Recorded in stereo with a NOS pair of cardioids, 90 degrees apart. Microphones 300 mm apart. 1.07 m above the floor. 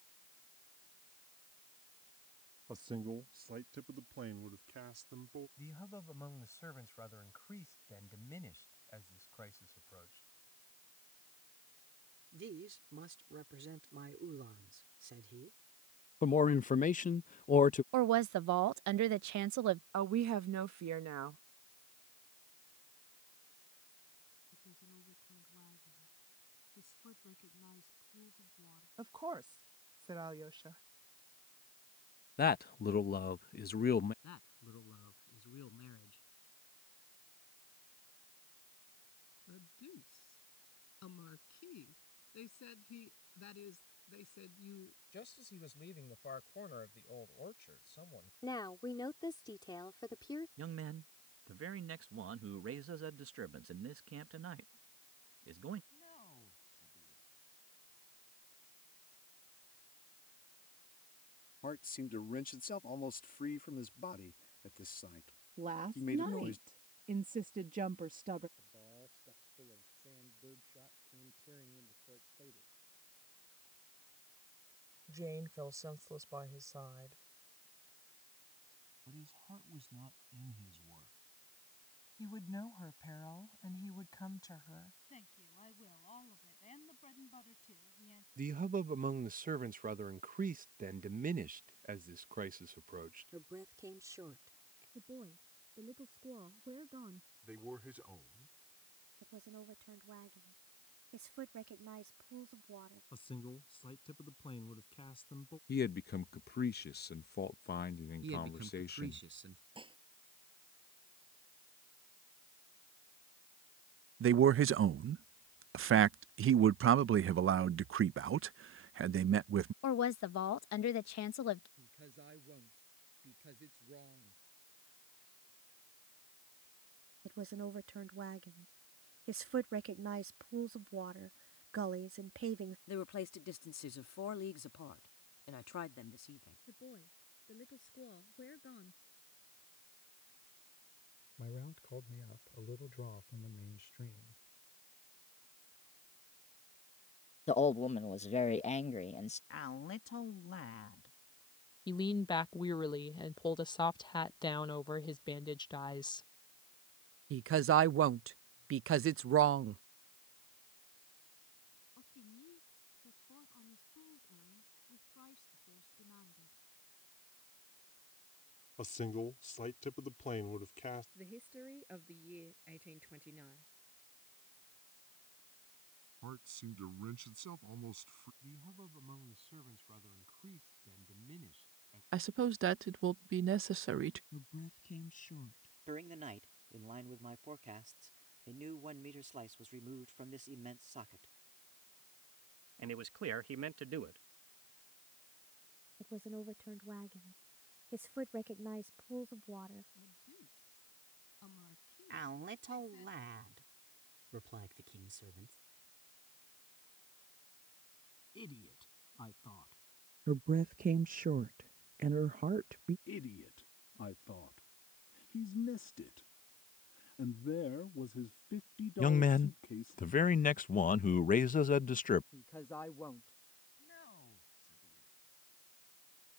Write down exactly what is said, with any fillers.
A single, slight tip of the plane would have cast them both. The hubbub among the servants rather increased than diminished as this crisis approached. "These must represent my Uhlans," said he. For more information, or to... Or was the vault under the chancel of... Oh, we have no fear now. It was an overturned wagon. His foot recognized pools of water. Of course, said Alyosha. That, little love, is real ma- That, little love, is real marriage. A deuce. A marquis. They said he, that is, they said you... Just as he was leaving the far corner of the old orchard, someone... Now, we note this detail for the pure... Young man, the very next one who raises a disturbance in this camp tonight is going... No, dear. Hart seemed to wrench itself almost free from his body at this sight. Last he made night, a noise. Insisted Jumper stubborn. A ball stuffed full of sand birdshot came tearing into Fort Slater. Jane fell senseless by his side. But his heart was not in his work. He would know her peril, and he would come to her. Thank you, I will, all of it, and the bread and butter too, he answered. The hubbub among the servants rather increased than diminished as this crisis approached. Her breath came short. The boy, the little squaw, where gone? They were his own. It was an overturned wagon. His foot recognized pools of water. A single, slight tip of the plane would have cast them both. He had become capricious and fault-finding in he conversation. Had become capricious and... They were his own, a fact he would probably have allowed to creep out had they met with... Or was the vault under the chancel of... Because I won't. Because it's wrong. It was an overturned wagon. His foot recognized pools of water, gullies, and paving. They were placed at distances of four leagues apart, and I tried them this evening. The boy, the little squaw, where gone? My route called me up a little draw from the main stream. The old woman was very angry and a little lad. He leaned back wearily and pulled a soft hat down over his bandaged eyes. Because I won't. Because it's wrong. Otigny set forth on his fool's errand with thrice the force demanded. A single, slight tip of the plane would have cast... The history of the year eighteen twenty-nine. Heart seemed to wrench itself almost free. The hubbub among the servants rather increased than diminished. I suppose that it will be necessary to... Her breath came short. During the night, in line with my forecasts, a new one-meter slice was removed from this immense socket. And it was clear he meant to do it. It was an overturned wagon. His foot recognized pools of water. A deuce. A marquis. A little lad, replied the king's servant. Idiot, I thought. Her breath came short, and her heart beat. Idiot, I thought. He's missed it. And there was his fifty dollar Young man, suitcase. The very next one who raises a disturb. Because I won't. No, dear.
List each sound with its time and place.
2.7 s a man speaking: 10° right; by 5.5 s 60° right
5.6 s a man speaking: 10° left
12.3 s a man speaking: 40° right
16.2 s a man speaking: 25° left
17.9 s a woman speaking: 70° right
19.9 s a woman speaking: 65° right
24.5 s a woman speaking: 60° left
29.0 s a woman speaking: 15° right
32.4 s a man speaking: 30° left
34.2 s a man speaking: 65° left
39.5 s a woman speaking: 65° left
45.1 s a man speaking: 35° left
48.4 s a woman speaking: 15° left
50.6 s a man speaking: 50° right
55.9 s a man speaking: 25° left
61.6 s a man speaking: 30° left
65.6 s a woman speaking: 25° right
68.6 s a man speaking: 10° right
75.1 s a woman speaking: 10° right
79.1 s a man speaking: 20° right
82.2 s a woman speaking: 15° left
85.1 s a woman speaking: 25° left
88.4 s a man speaking: 30° right
93.3 s a woman speaking: 10° right
95.0 s a woman speaking: 15° right
97.4 s a man speaking: 5° right
99.2 s a woman speaking: 65° right
103.1 s a man speaking: 20° left
105.7 s a man speaking: 35° left
108.2 s a man speaking: 40° right
109.8 s dishes clattering: 15° right
114.2 s a man speaking: 45° right
119.8 s a woman speaking: 60° left
121.8 s a woman speaking: 40° right
127.2 s a woman speaking: 45° right
132.9 s a woman speaking: 60° left
136.7 s a woman speaking: 40° left
141.4 s a man speaking: 35° left
147.5 s a man speaking: 25° left
149.5 s a man speaking: 45° left
151.9 s a woman speaking: 15° left
157.3 s a woman speaking: 45° right
162.0 s a woman speaking: 70° left
168.8 s a man speaking: 25° left
171.2 s a woman speaking: 5° right
176.2 s a man speaking: 65° right
178.4 s a man speaking: 20° right
182.1 s a woman speaking: 45° right
184.3 s a woman speaking: 25° left
185.9 s a man speaking: 25° right
192.8 s a man speaking: 55° right
196.0 s a woman speaking: 5° right
199.9 s a woman speaking: 65° left
202.1 s a man speaking: 35° right
208.3 s a man speaking: 15° left
210.3 s a woman speaking: 25° right
213.1 s a man speaking: 45° left
219.0 s a man speaking: 30° left
222.3 s a woman speaking: 10° left
223.8 s a man speaking: 40° left